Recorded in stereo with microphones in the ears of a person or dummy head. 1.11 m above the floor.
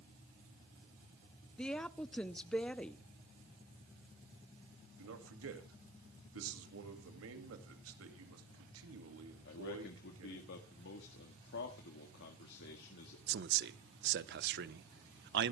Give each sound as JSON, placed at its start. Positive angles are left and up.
{"t": 1.6, "sound": "a woman speaking", "side_deg": 10, "distance_m": 0.6}
{"t": 5.0, "sound": "a man speaking", "side_deg": -75, "distance_m": 2.5}
{"t": 9.4, "sound": "a man speaking", "side_deg": 65, "distance_m": 1.6}
{"t": 13.3, "sound": "a man speaking", "side_deg": -55, "distance_m": 0.8}